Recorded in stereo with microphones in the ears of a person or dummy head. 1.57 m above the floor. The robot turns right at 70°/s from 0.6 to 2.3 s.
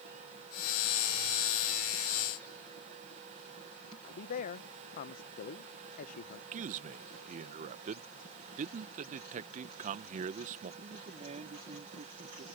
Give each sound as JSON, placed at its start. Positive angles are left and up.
{"t": 4.0, "sound": "a man speaking", "side_deg": 45}
{"t": 6.5, "sound": "a man speaking", "side_deg": -40}
{"t": 10.8, "sound": "a man speaking", "side_deg": -35}